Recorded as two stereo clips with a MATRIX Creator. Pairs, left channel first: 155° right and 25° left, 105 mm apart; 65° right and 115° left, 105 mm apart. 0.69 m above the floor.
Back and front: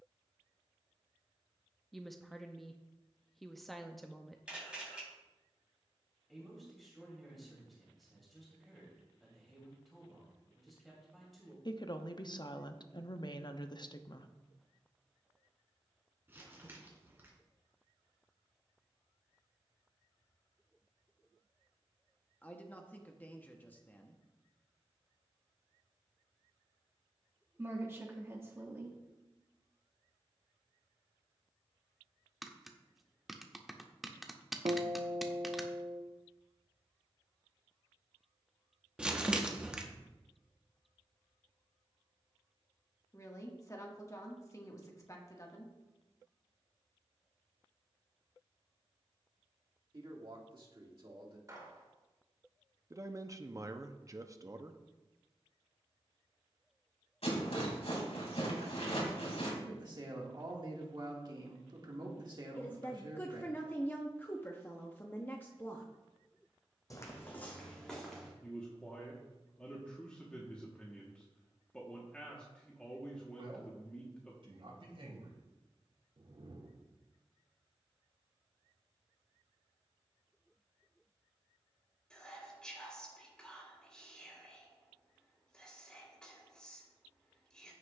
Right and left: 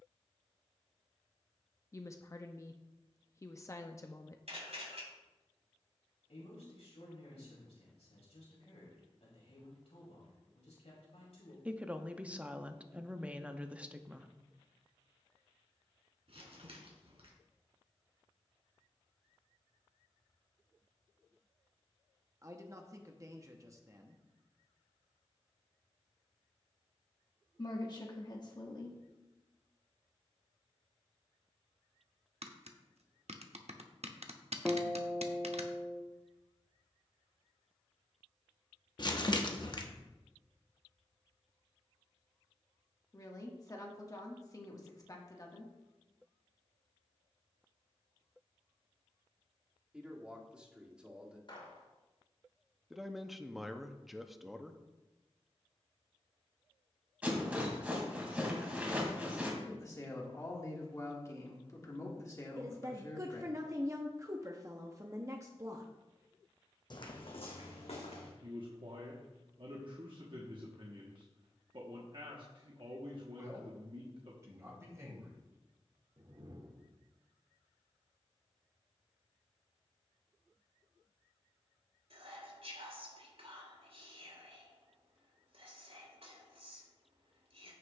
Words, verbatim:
You must pardon me." He was silent a moment. "A most extraordinary circumstance has just occurred at the Hayward toll bar, which is kept by two..." He could only be silent and remain under the stigma. "I did not think of danger just then." Margaret shook her head slowly. "Really?" said Uncle John, seeing it was expected of him. Peter walked the streets all day. Did I mention Myra, Jeff's daughter? The sale of all native wild game, but promote the sale it of preserved It is that good-for-nothing young Cooper fellow from the next block. He was quiet, unobtrusive in his opinions, but when asked, he always went well, to the meat of things. Do not be angry. You have just begun hearing the sentence. You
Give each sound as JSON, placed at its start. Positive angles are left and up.
{"t": 1.9, "sound": "a woman speaking", "azimuth_deg": -70, "distance_m": 0.5}
{"t": 4.5, "sound": "a camera shutter", "azimuth_deg": 100, "distance_m": 4.0}
{"t": 6.3, "sound": "a man speaking", "azimuth_deg": -70, "distance_m": 3.0}
{"t": 11.7, "sound": "a woman speaking", "azimuth_deg": -175, "distance_m": 0.6}
{"t": 16.3, "sound": "crumpling", "azimuth_deg": 90, "distance_m": 2.5}
{"t": 22.4, "sound": "a man speaking", "azimuth_deg": 140, "distance_m": 0.9}
{"t": 27.6, "sound": "a woman speaking", "azimuth_deg": -35, "distance_m": 1.2}
{"t": 32.4, "sound": "tapping", "azimuth_deg": 110, "distance_m": 0.8}
{"t": 34.6, "sound": "a guitar", "azimuth_deg": 25, "distance_m": 0.8}
{"t": 39.0, "sound": "crumpling", "azimuth_deg": -55, "distance_m": 1.0}
{"t": 43.1, "sound": "a woman speaking", "azimuth_deg": -110, "distance_m": 1.5}
{"t": 49.9, "sound": "a man speaking", "azimuth_deg": 35, "distance_m": 2.0}
{"t": 51.5, "sound": "a gunshot", "azimuth_deg": -30, "distance_m": 2.5}
{"t": 52.9, "sound": "a man speaking", "azimuth_deg": 25, "distance_m": 0.6}
{"t": 57.2, "sound": "a rattle", "azimuth_deg": -170, "distance_m": 2.5}
{"t": 59.6, "sound": "a man speaking", "azimuth_deg": -10, "distance_m": 1.7}
{"t": 62.6, "sound": "a woman speaking", "azimuth_deg": 145, "distance_m": 0.7}
{"t": 66.9, "sound": "footsteps", "azimuth_deg": -105, "distance_m": 1.6}
{"t": 68.4, "sound": "a man speaking", "azimuth_deg": 125, "distance_m": 1.1}
{"t": 73.3, "sound": "a man speaking", "azimuth_deg": 55, "distance_m": 4.0}
{"t": 76.2, "sound": "a whoosh", "azimuth_deg": 60, "distance_m": 0.8}
{"t": 82.1, "sound": "whispering", "azimuth_deg": 120, "distance_m": 3.5}